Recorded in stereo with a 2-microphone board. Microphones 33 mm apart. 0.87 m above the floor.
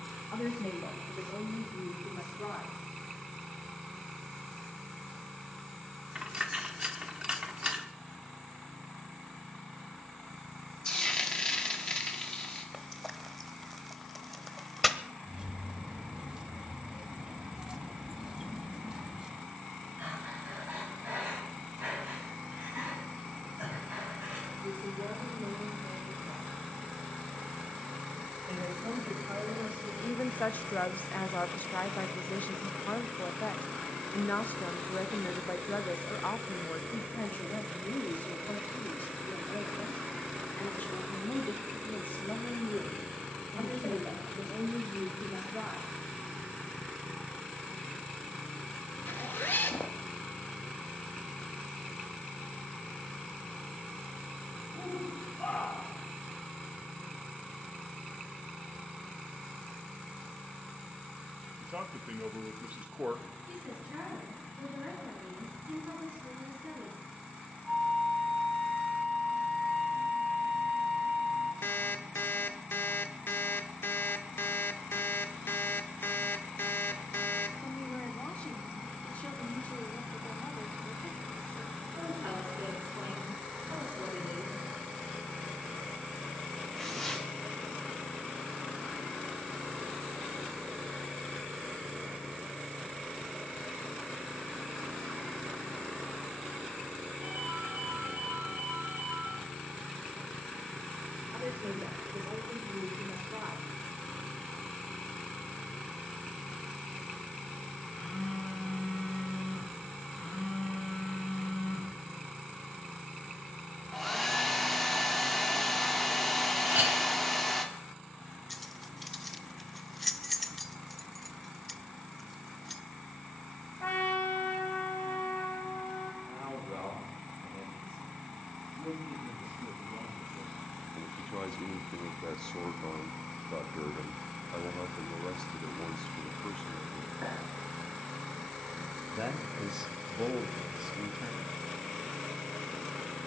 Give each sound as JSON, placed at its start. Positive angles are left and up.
{"t": 0.3, "sound": "a woman speaking", "side_deg": 45, "distance_m": 1.7}
{"t": 6.2, "sound": "a dropped coin", "side_deg": -25, "distance_m": 1.0}
{"t": 10.8, "sound": "frying", "side_deg": 20, "distance_m": 2.0}
{"t": 12.7, "sound": "frying", "side_deg": 0, "distance_m": 0.9}
{"t": 15.2, "sound": "keys jangling", "side_deg": -20, "distance_m": 0.8}
{"t": 20.0, "sound": "breathing", "side_deg": -70, "distance_m": 7.0}
{"t": 24.6, "sound": "a woman speaking", "side_deg": -55, "distance_m": 3.5}
{"t": 28.5, "sound": "a woman speaking", "side_deg": -50, "distance_m": 4.5}
{"t": 30.0, "sound": "a woman speaking", "side_deg": 50, "distance_m": 0.6}
{"t": 36.9, "sound": "a woman speaking", "side_deg": 60, "distance_m": 2.5}
{"t": 43.6, "sound": "a woman speaking", "side_deg": -25, "distance_m": 2.0}
{"t": 49.1, "sound": "a zipper", "side_deg": 65, "distance_m": 0.9}
{"t": 54.7, "sound": "a shout", "side_deg": 40, "distance_m": 5.0}
{"t": 61.6, "sound": "a man speaking", "side_deg": -35, "distance_m": 1.2}
{"t": 63.5, "sound": "a woman speaking", "side_deg": -65, "distance_m": 8.0}
{"t": 67.7, "sound": "a flute", "side_deg": -20, "distance_m": 4.0}
{"t": 71.6, "sound": "an alarm clock", "side_deg": 75, "distance_m": 0.9}
{"t": 77.6, "sound": "a woman speaking", "side_deg": 40, "distance_m": 2.5}
{"t": 81.9, "sound": "a woman speaking", "side_deg": -85, "distance_m": 10.0}
{"t": 86.8, "sound": "tearing paper", "side_deg": 5, "distance_m": 5.0}
{"t": 97.2, "sound": "a ringtone", "side_deg": -70, "distance_m": 6.0}
{"t": 101.3, "sound": "a woman speaking", "side_deg": -80, "distance_m": 2.5}
{"t": 107.9, "sound": "a phone buzzing", "side_deg": 10, "distance_m": 3.0}
{"t": 113.9, "sound": "a hair dryer", "side_deg": 5, "distance_m": 1.6}
{"t": 116.7, "sound": "a clink", "side_deg": -55, "distance_m": 2.5}
{"t": 118.5, "sound": "keys jangling", "side_deg": 0, "distance_m": 0.8}
{"t": 123.8, "sound": "a trumpet", "side_deg": 75, "distance_m": 2.5}
{"t": 126.2, "sound": "a man speaking", "side_deg": -55, "distance_m": 7.0}
{"t": 130.9, "sound": "a man speaking", "side_deg": 20, "distance_m": 0.8}
{"t": 137.2, "sound": "a clink", "side_deg": -50, "distance_m": 9.0}
{"t": 139.1, "sound": "a man speaking", "side_deg": -15, "distance_m": 1.3}